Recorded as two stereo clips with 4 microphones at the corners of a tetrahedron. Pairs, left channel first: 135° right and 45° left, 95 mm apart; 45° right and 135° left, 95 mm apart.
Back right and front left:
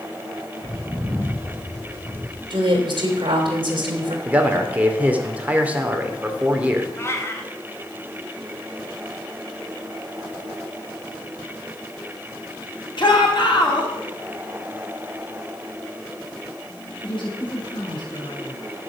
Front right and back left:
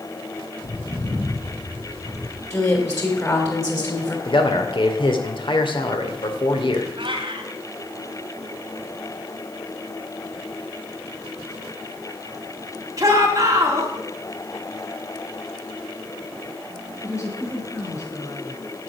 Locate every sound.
0.6 s footsteps: 40° right, 4.5 m; by 2.4 s 75° right, 3.5 m
2.5 s a woman speaking: 10° left, 3 m
4.2 s a man speaking: 30° right, 2 m
7.0 s a cat meowing: 160° left, 1.8 m
13.0 s a shout: 170° right, 3.5 m
17.0 s a woman speaking: 100° right, 7 m